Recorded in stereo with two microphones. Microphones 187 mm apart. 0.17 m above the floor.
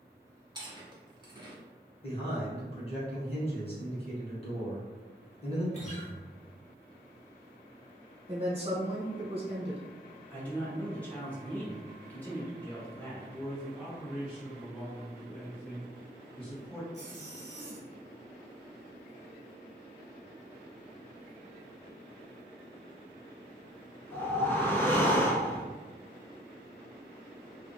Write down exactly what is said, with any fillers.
Behind, projecting hinges indicated a door. And then, and then suddenly, it was ended. I do not know the child's name, continued to yell back. Was the operation belong to anything to support it?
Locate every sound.
0.6 s chewing: 25° right (ahead or behind), 0.9 m
2.0 s a man speaking: 35° left (ahead or behind), 1.5 m
5.7 s a guitar: 40° left (ahead or behind), 1.1 m
8.3 s a woman speaking: 35° right (ahead or behind), 1.3 m
10.3 s a man speaking: 10° left (ahead or behind), 1.3 m
13.3 s a man speaking: 30° left (ahead or behind), 1.8 m
16.9 s a zipper: 20° right (ahead or behind), 1.2 m
24.1 s a whoosh: 10° left (ahead or behind), 0.6 m